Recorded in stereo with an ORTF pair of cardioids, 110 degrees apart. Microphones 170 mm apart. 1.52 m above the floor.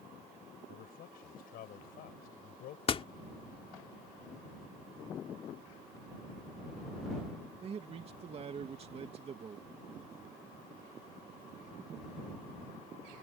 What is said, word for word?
The reflections traveled fast and broke them. They had reached the ladder which led to the boat.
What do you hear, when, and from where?
0.7 s a man speaking: 70° left
2.9 s a door slam: 40° left
7.6 s a man speaking: 40° right